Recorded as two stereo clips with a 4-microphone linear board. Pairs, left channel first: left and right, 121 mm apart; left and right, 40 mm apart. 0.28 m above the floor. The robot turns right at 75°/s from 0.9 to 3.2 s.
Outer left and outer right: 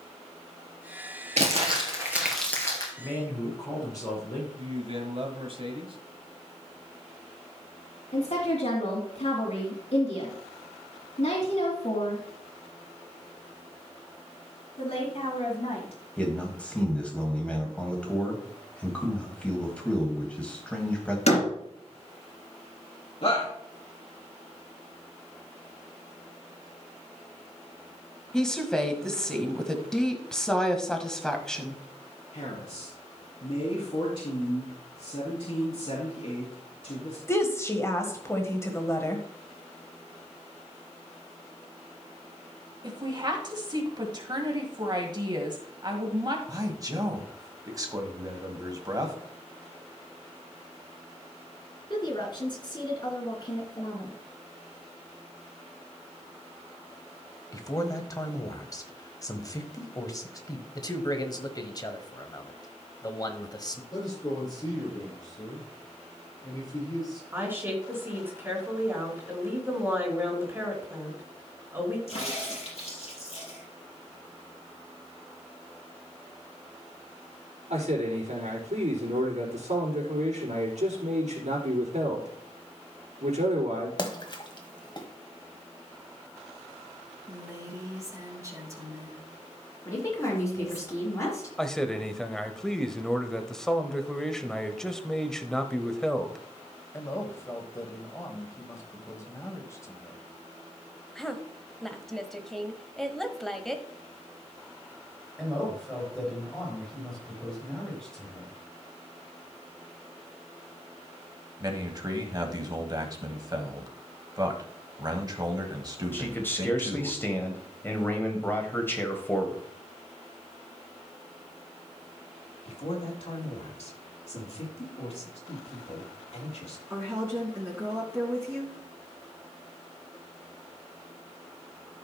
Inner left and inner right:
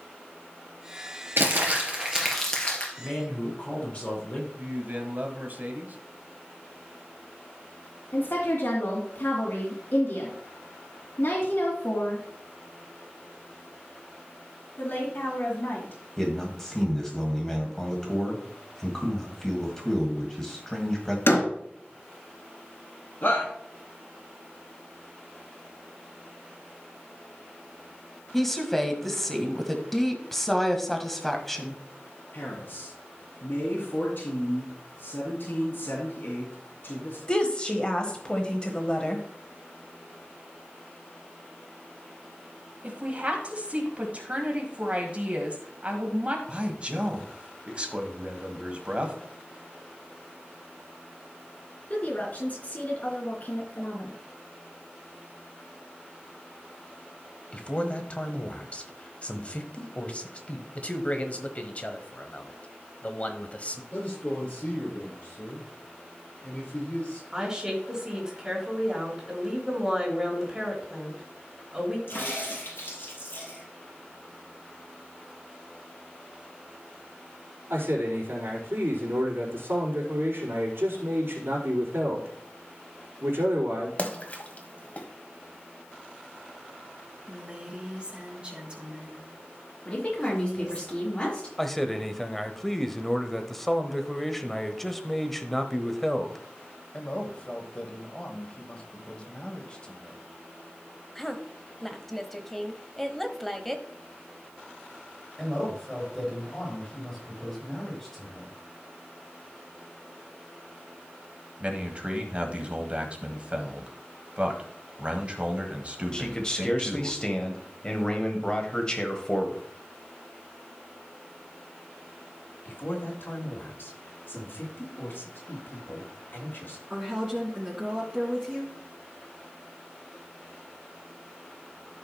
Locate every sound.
1.4 s crumpling: 75° right, 2.5 m; by 2.9 s 40° left, 2.5 m
3.0 s a man speaking: 15° left (ahead or behind), 5 m; by 4.5 s 30° left (ahead or behind), 5 m
4.6 s a man speaking: 50° right (ahead or behind), 1.3 m
8.1 s a woman speaking: 65° left (ahead or behind), 2.5 m
14.8 s a woman speaking: 55° left (ahead or behind), 3 m
16.2 s a man speaking: 10° left (ahead or behind), 1.7 m
21.3 s a door slam: 65° left (ahead or behind), 3.5 m
23.2 s a shout: 50° left (ahead or behind), 3 m
28.3 s a woman speaking: 5° left (ahead or behind), 1.6 m
32.3 s a man speaking: 50° left (ahead or behind), 3 m
37.3 s a woman speaking: 25° left (ahead or behind), 1.3 m
42.8 s a woman speaking: 35° right (ahead or behind), 1.6 m
46.5 s a man speaking: 30° right (ahead or behind), 1.8 m
51.9 s a woman speaking: 40° left (ahead or behind), 3 m
57.5 s a man speaking: 30° left (ahead or behind), 1.3 m
60.8 s a man speaking: 35° left (ahead or behind), 1.2 m
63.9 s a man speaking: 35° left (ahead or behind), 5.5 m
67.3 s a woman speaking: 20° right (ahead or behind), 3.5 m
72.1 s a crack: 55° left (ahead or behind), 4.5 m
77.7 s a man speaking: 70° right (ahead or behind), 4.5 m
84.0 s a splash: 40° left (ahead or behind), 1.7 m
87.3 s a woman speaking: 25° right (ahead or behind), 2.5 m
89.8 s a woman speaking: 25° left (ahead or behind), 4.5 m
91.6 s a man speaking: 5° left (ahead or behind), 0.9 m
96.9 s a man speaking: 25° left (ahead or behind), 1.5 m
101.2 s a woman speaking: 5° left (ahead or behind), 1.1 m
105.4 s a man speaking: 5° left (ahead or behind), 5 m
111.6 s a man speaking: 30° right (ahead or behind), 1.7 m
116.1 s a man speaking: 20° left (ahead or behind), 1.2 m
122.7 s a man speaking: 60° left (ahead or behind), 3.5 m
126.9 s a woman speaking: 20° right (ahead or behind), 3.5 m